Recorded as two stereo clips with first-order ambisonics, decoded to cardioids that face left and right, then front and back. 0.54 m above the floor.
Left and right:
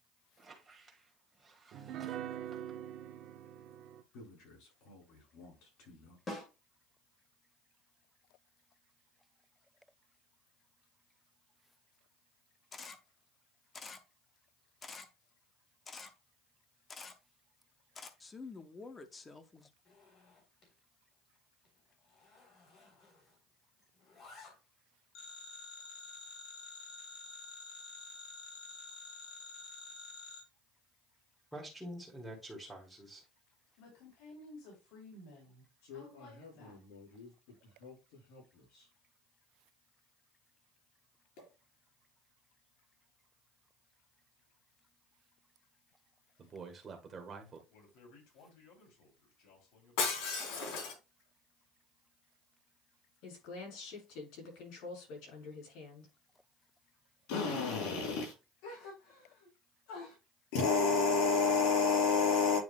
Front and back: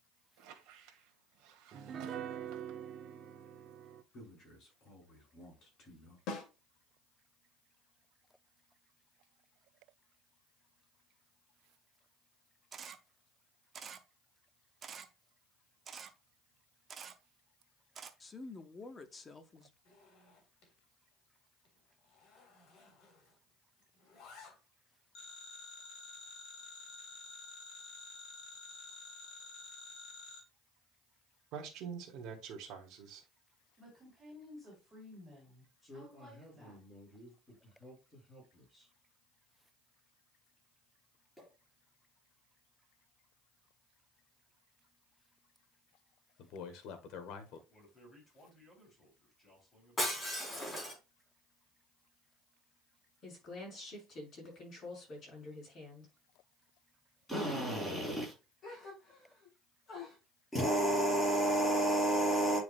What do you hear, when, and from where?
0.4 s a squeak: 165° right, 1.5 m
1.7 s a piano: 130° right, 0.6 m
4.1 s a man speaking: 55° left, 5.5 m
6.3 s a snare drum: 20° left, 2.5 m
12.7 s a camera shutter: 140° left, 0.7 m
18.2 s a woman speaking: 40° left, 0.6 m
19.9 s a zipper: 40° left, 3 m
25.1 s a phone ringing: 50° left, 4 m
31.5 s a man speaking: straight behind, 1.4 m
33.8 s a woman speaking: 100° left, 3 m
35.8 s a man speaking: 80° left, 5.5 m
41.4 s a pop: 85° left, 5 m
46.4 s a man speaking: 25° right, 1.5 m
47.7 s a man speaking: 70° left, 3 m
50.0 s breaking glass: 80° left, 3 m
53.2 s a woman speaking: 60° left, 5.5 m
57.3 s a drill: 85° left, 4.5 m
58.6 s a gasp: 65° left, 4.5 m
60.5 s a drill: 80° left, 6 m